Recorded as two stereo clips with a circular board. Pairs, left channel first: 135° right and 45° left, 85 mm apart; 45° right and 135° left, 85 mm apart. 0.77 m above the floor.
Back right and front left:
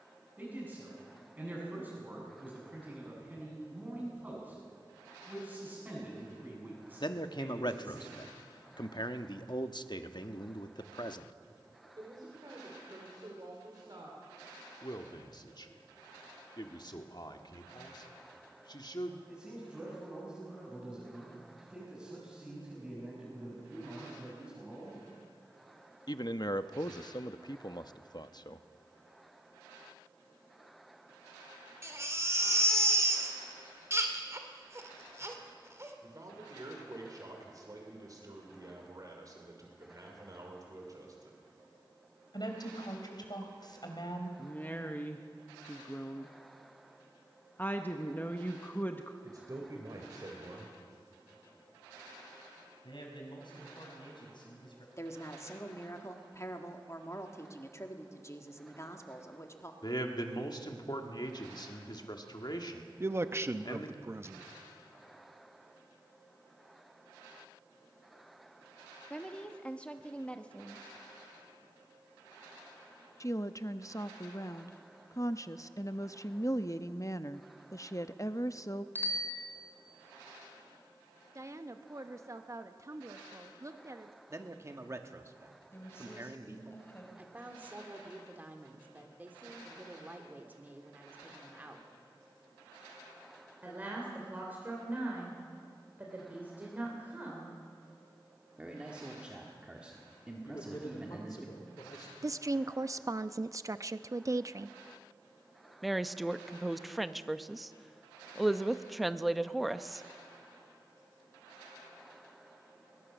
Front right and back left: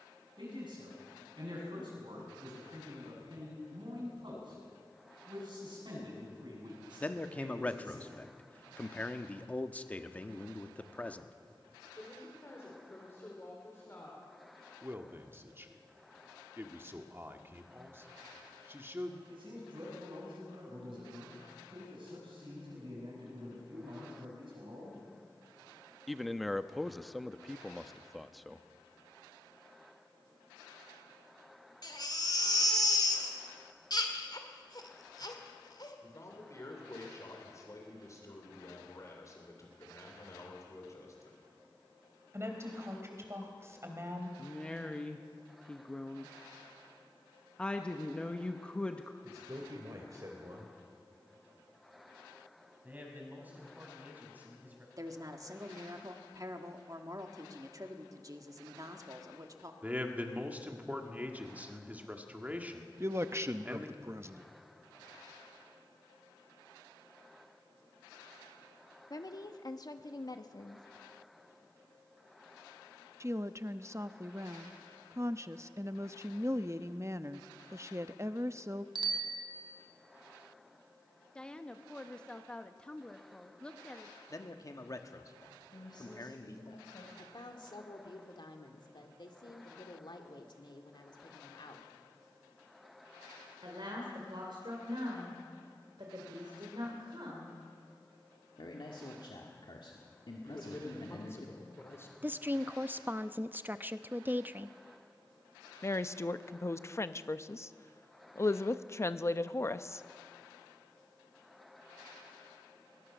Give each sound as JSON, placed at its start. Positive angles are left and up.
{"t": 0.4, "sound": "a man speaking", "azimuth_deg": 110, "distance_m": 8.0}
{"t": 7.0, "sound": "a man speaking", "azimuth_deg": -115, "distance_m": 1.0}
{"t": 12.0, "sound": "a woman speaking", "azimuth_deg": 15, "distance_m": 3.0}
{"t": 14.8, "sound": "a man speaking", "azimuth_deg": -165, "distance_m": 1.3}
{"t": 19.3, "sound": "a man speaking", "azimuth_deg": 125, "distance_m": 6.0}
{"t": 26.1, "sound": "a man speaking", "azimuth_deg": -135, "distance_m": 0.7}
{"t": 31.8, "sound": "a baby crying", "azimuth_deg": -10, "distance_m": 2.0}
{"t": 36.0, "sound": "a man speaking", "azimuth_deg": 5, "distance_m": 3.0}
{"t": 42.3, "sound": "a woman speaking", "azimuth_deg": -170, "distance_m": 3.5}
{"t": 44.4, "sound": "a woman speaking", "azimuth_deg": -105, "distance_m": 0.9}
{"t": 49.2, "sound": "a man speaking", "azimuth_deg": 85, "distance_m": 2.5}
{"t": 52.8, "sound": "a man speaking", "azimuth_deg": -155, "distance_m": 5.5}
{"t": 55.0, "sound": "a woman speaking", "azimuth_deg": 175, "distance_m": 1.5}
{"t": 59.8, "sound": "a man speaking", "azimuth_deg": -155, "distance_m": 1.9}
{"t": 63.0, "sound": "a man speaking", "azimuth_deg": 90, "distance_m": 0.7}
{"t": 69.1, "sound": "a woman speaking", "azimuth_deg": -65, "distance_m": 1.1}
{"t": 73.2, "sound": "a woman speaking", "azimuth_deg": -175, "distance_m": 0.7}
{"t": 79.0, "sound": "a bicycle bell", "azimuth_deg": 160, "distance_m": 2.0}
{"t": 81.3, "sound": "a woman speaking", "azimuth_deg": 25, "distance_m": 1.0}
{"t": 84.3, "sound": "a man speaking", "azimuth_deg": -5, "distance_m": 1.4}
{"t": 85.7, "sound": "a woman speaking", "azimuth_deg": -75, "distance_m": 3.5}
{"t": 87.2, "sound": "a woman speaking", "azimuth_deg": -25, "distance_m": 2.0}
{"t": 93.6, "sound": "a woman speaking", "azimuth_deg": 110, "distance_m": 3.0}
{"t": 98.6, "sound": "a man speaking", "azimuth_deg": -30, "distance_m": 1.7}
{"t": 100.5, "sound": "a man speaking", "azimuth_deg": -105, "distance_m": 3.0}
{"t": 102.2, "sound": "a woman speaking", "azimuth_deg": 75, "distance_m": 0.6}
{"t": 105.8, "sound": "a woman speaking", "azimuth_deg": -45, "distance_m": 0.6}